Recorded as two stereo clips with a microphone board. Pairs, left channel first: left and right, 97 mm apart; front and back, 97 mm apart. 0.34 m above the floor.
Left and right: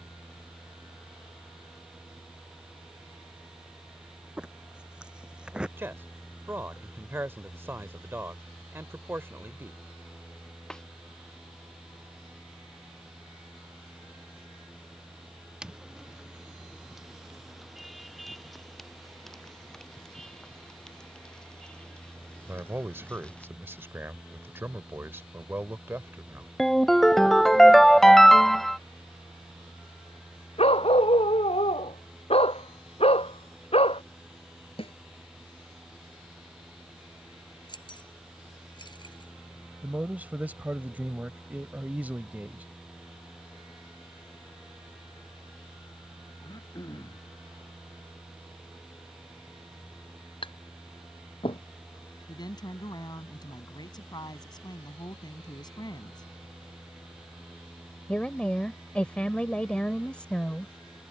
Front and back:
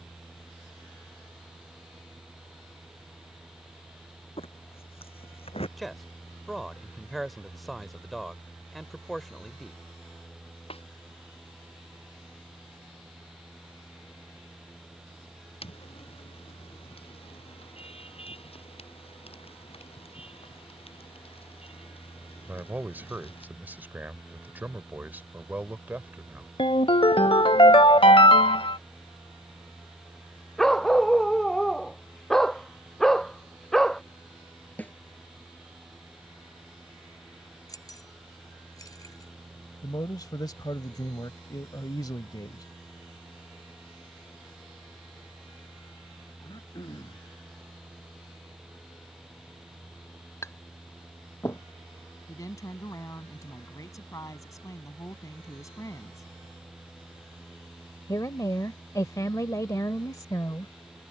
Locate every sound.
4.4 s a zipper: 10° right
5.8 s a man speaking: 90° right
10.7 s a snare drum: 5° left
15.6 s footsteps: 10° right; by 23.4 s 10° left
22.4 s a man speaking: 130° right
26.6 s a ringtone: 5° left
30.6 s a dog barking: 85° left
34.8 s a snare drum: 75° left
37.7 s keys jangling: 50° left
39.8 s a man speaking: 25° right
46.4 s throat clearing: 40° left
50.4 s tapping: 60° left
52.3 s a woman speaking: 50° left
58.1 s a woman speaking: 20° left